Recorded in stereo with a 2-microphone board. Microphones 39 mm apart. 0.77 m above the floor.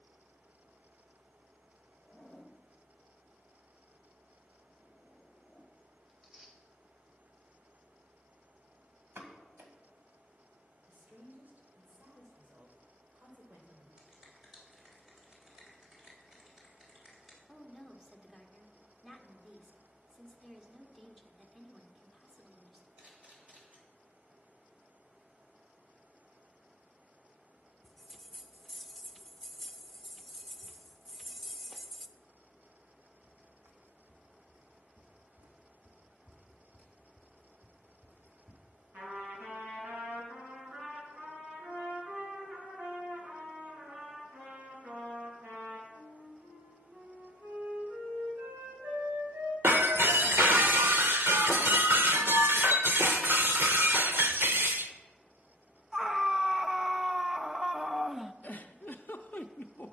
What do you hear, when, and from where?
2.0 s a zipper: 15° left (ahead or behind), 2.0 m
6.1 s tearing paper: 20° right (ahead or behind), 3.5 m
9.2 s a pop: 60° right (ahead or behind), 1.9 m
10.9 s a woman speaking: 45° right (ahead or behind), 3 m
14.0 s a finger snap: 10° right (ahead or behind), 3.5 m
17.5 s a woman speaking: 10° right (ahead or behind), 1.4 m
23.0 s a camera shutter: 40° right (ahead or behind), 3 m
27.8 s a bell: 10° left (ahead or behind), 0.7 m
33.2 s footsteps: 60° right (ahead or behind), 2.5 m; by 38.6 s 15° left (ahead or behind), 4 m
38.9 s a trumpet: 55° right (ahead or behind), 5 m
45.9 s a flute: 70° right (ahead or behind), 3 m
49.6 s breaking glass: 65° right (ahead or behind), 0.9 m
55.9 s a scream: 15° right (ahead or behind), 0.5 m
58.4 s a giggle: 45° left (ahead or behind), 0.7 m